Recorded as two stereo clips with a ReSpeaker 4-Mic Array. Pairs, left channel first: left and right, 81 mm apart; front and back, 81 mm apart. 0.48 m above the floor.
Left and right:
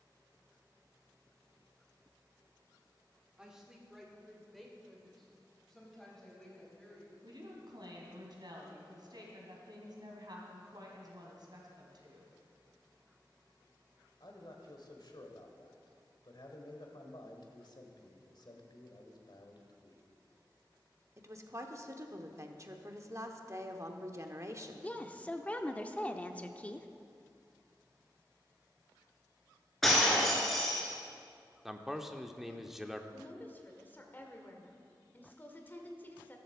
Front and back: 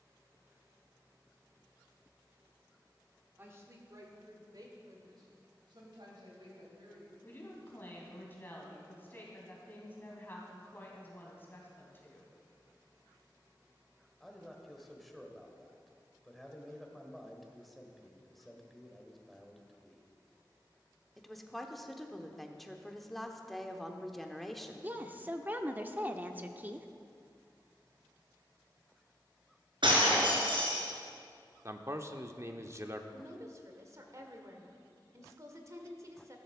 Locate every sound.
3.4 s a woman speaking: 160° right, 1.4 m; by 7.1 s 175° left, 4.5 m
7.2 s a woman speaking: 65° right, 3 m
14.2 s a man speaking: 90° left, 1.7 m
21.2 s a woman speaking: 85° right, 1.0 m
24.8 s a woman speaking: 140° left, 0.7 m
29.8 s breaking glass: straight behind, 3 m
31.6 s a man speaking: 175° right, 0.8 m
33.1 s a woman speaking: 150° left, 1.6 m